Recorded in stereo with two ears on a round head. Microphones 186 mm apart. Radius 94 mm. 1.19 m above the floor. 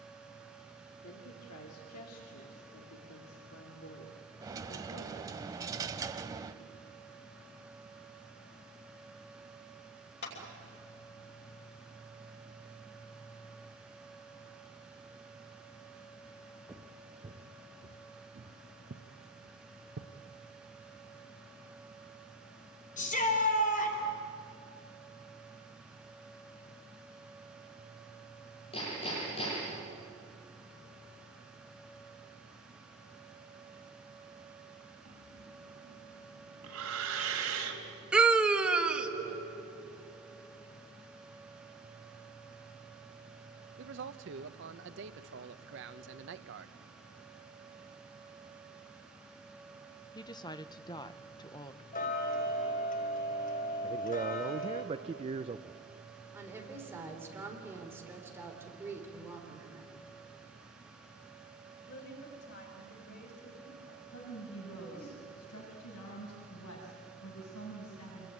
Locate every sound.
1.0 s a woman speaking: 75° left (ahead or behind), 2.5 m; by 5.4 s 60° left (ahead or behind), 3.5 m
4.4 s a dropped coin: 15° right (ahead or behind), 1.0 m
10.2 s a clap: 55° left (ahead or behind), 6 m
16.7 s footsteps: 10° right (ahead or behind), 1.6 m; by 20.1 s 60° right (ahead or behind), 2.5 m
23.0 s a shout: 40° left (ahead or behind), 4 m
28.7 s hammering: 30° left (ahead or behind), 8.5 m
35.0 s breathing: 80° right, 3.5 m
38.1 s a scream: 5° right (ahead or behind), 1.6 m
43.8 s a man speaking: 60° right (ahead or behind), 1.1 m
50.1 s a woman speaking: 20° left (ahead or behind), 0.9 m
51.9 s ticking: 45° left (ahead or behind), 2.5 m
53.8 s a man speaking: 25° right (ahead or behind), 0.5 m
56.3 s a woman speaking: 10° right (ahead or behind), 4 m
61.9 s a woman speaking: 50° left (ahead or behind), 6 m
64.1 s a woman speaking: 75° left (ahead or behind), 6.5 m